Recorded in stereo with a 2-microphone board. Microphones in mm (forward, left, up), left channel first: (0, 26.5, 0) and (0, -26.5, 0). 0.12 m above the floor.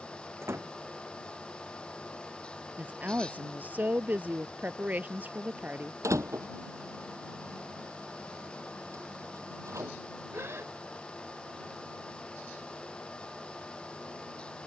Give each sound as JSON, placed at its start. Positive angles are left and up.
{"t": 0.4, "sound": "a door slam", "side_deg": -55}
{"t": 2.8, "sound": "a woman speaking", "side_deg": -30}
{"t": 6.0, "sound": "a door slam", "side_deg": -70}
{"t": 10.3, "sound": "a gasp", "side_deg": -50}